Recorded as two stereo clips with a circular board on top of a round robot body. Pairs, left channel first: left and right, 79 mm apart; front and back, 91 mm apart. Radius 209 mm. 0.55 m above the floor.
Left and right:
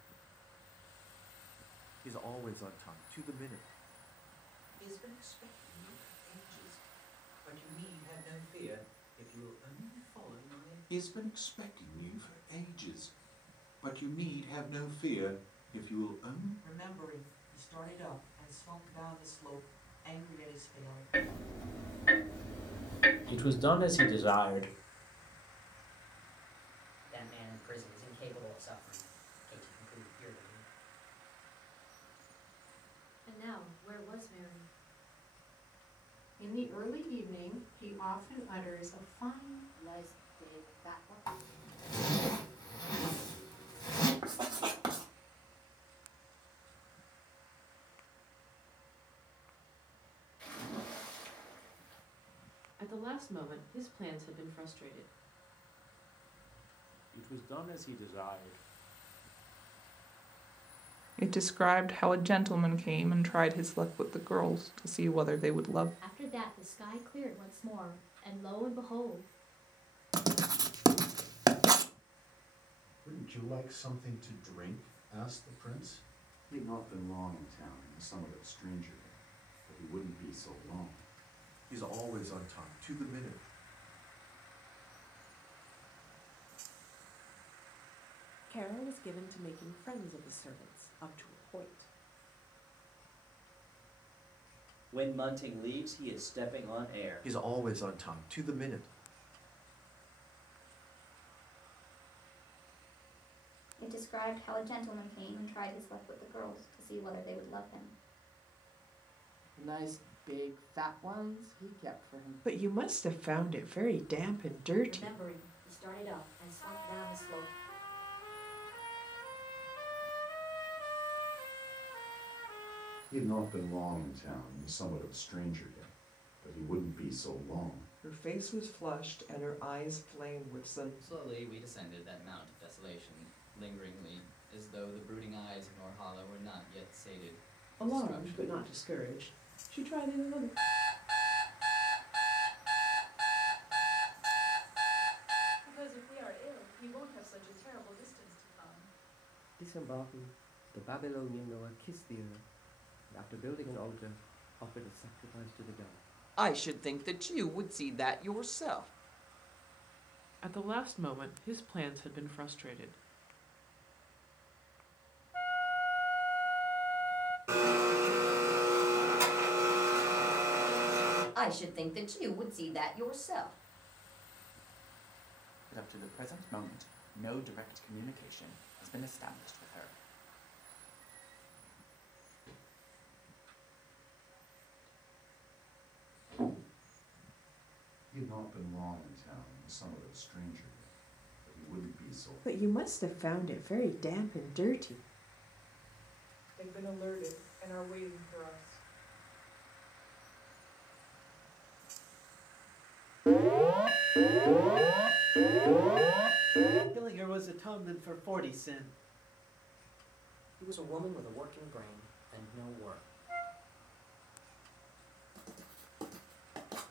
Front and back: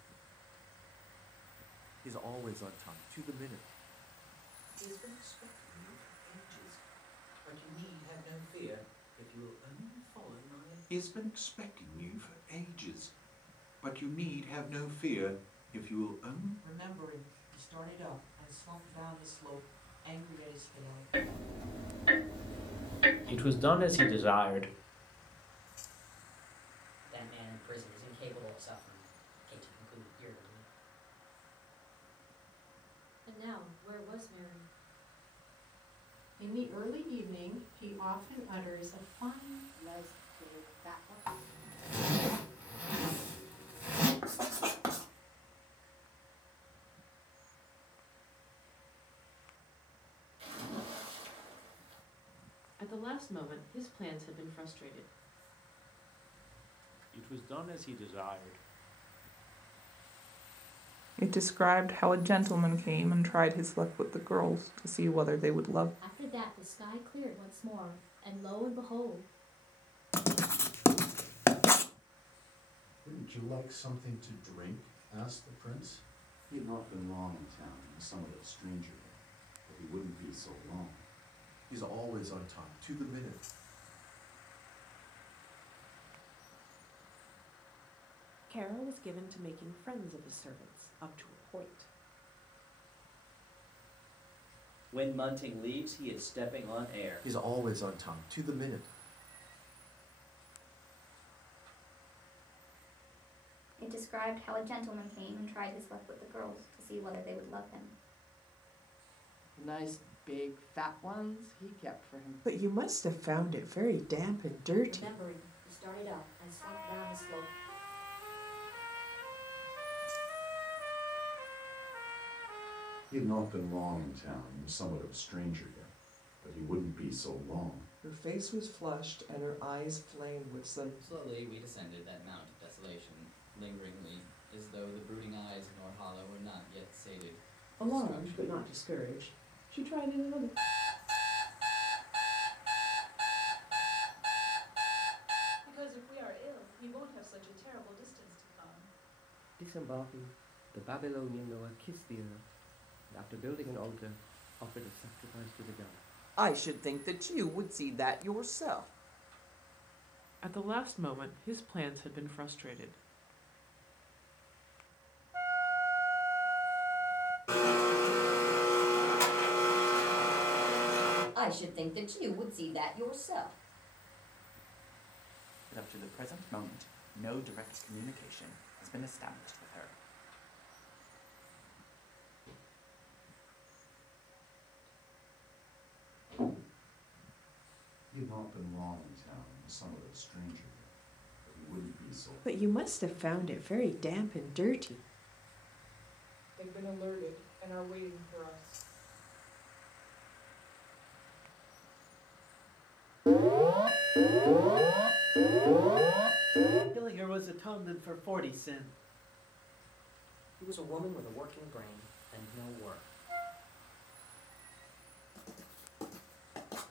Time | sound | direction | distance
2.0 | a man speaking | 135° left | 0.7 m
4.8 | a man speaking | 145° right | 2 m
10.9 | a man speaking | 75° left | 1.3 m
16.6 | a woman speaking | 150° left | 2.5 m
21.1 | ticking | 150° left | 1.4 m
23.3 | a man speaking | 75° left | 1.0 m
27.1 | a man speaking | 155° left | 2.5 m
33.3 | a woman speaking | 155° left | 2.5 m
36.4 | a woman speaking | 150° left | 2.5 m
39.8 | a woman speaking | 135° left | 2 m
41.3 | a zipper | 110° left | 1.9 m
44.2 | writing | 120° right | 1.2 m
50.4 | a splash | 170° left | 1.4 m
52.8 | a woman speaking | 70° right | 1.3 m
57.1 | a man speaking | 110° left | 0.8 m
61.2 | a woman speaking | 165° right | 0.6 m
66.0 | a woman speaking | 170° right | 1.0 m
70.1 | writing | 60° right | 0.6 m
73.0 | a man speaking | 175° right | 2.0 m
76.5 | a man speaking | 165° left | 2.5 m
81.7 | a man speaking | 150° right | 1.6 m
88.5 | a woman speaking | 125° left | 0.8 m
94.9 | a man speaking | 125° right | 1.4 m
97.2 | a man speaking | 165° right | 0.9 m
103.8 | a woman speaking | 115° left | 1.6 m
109.6 | a woman speaking | 80° right | 0.9 m
112.5 | a woman speaking | 160° right | 0.9 m
114.9 | a woman speaking | 160° left | 2 m
116.6 | a trumpet | 120° left | 1.0 m
123.1 | a man speaking | 115° left | 1.6 m
128.0 | a woman speaking | 160° left | 0.9 m
131.0 | a man speaking | straight behind | 1.6 m
137.8 | a woman speaking | 165° left | 1.3 m
140.6 | an alarm clock | 175° right | 1.7 m
145.7 | a woman speaking | 155° left | 2.5 m
149.6 | a man speaking | 120° left | 0.7 m
156.4 | a woman speaking | 170° left | 0.7 m
160.4 | a woman speaking | 135° right | 0.7 m
165.3 | a flute | 145° left | 0.5 m
167.5 | a blender | 50° right | 1.6 m
171.3 | a woman speaking | straight behind | 1.5 m
175.7 | a man speaking | 55° left | 0.9 m
182.5 | a whoosh | 140° right | 1.8 m
188.1 | a man speaking | 140° right | 2.5 m
192.4 | a woman speaking | 90° left | 0.6 m
196.6 | a woman speaking | 155° left | 2.5 m
203.3 | an alarm | 165° right | 0.9 m
206.9 | a man speaking | 125° right | 1.2 m
210.6 | a man speaking | 60° right | 1.2 m
213.3 | a flute | 155° right | 0.7 m
215.3 | writing | 55° right | 0.5 m